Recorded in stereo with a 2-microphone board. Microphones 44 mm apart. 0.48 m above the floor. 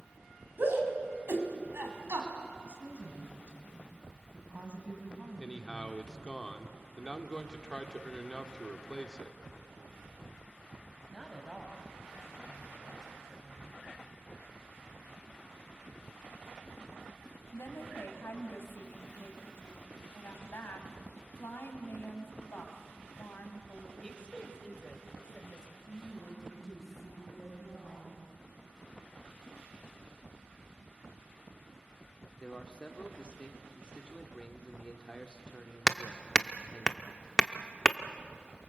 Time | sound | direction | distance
0.6 | a shout | 55° right (ahead or behind) | 3.5 m
2.6 | a woman speaking | 35° right (ahead or behind) | 3 m
5.4 | a man speaking | 20° left (ahead or behind) | 1.3 m
11.1 | a woman speaking | 15° right (ahead or behind) | 2.5 m
17.5 | a woman speaking | 70° left (ahead or behind) | 3.5 m
24.0 | a woman speaking | 25° left (ahead or behind) | 2.5 m
25.9 | a woman speaking | 5° left (ahead or behind) | 9.5 m
32.4 | a man speaking | 25° left (ahead or behind) | 1.1 m
35.9 | hammering | 10° left (ahead or behind) | 0.7 m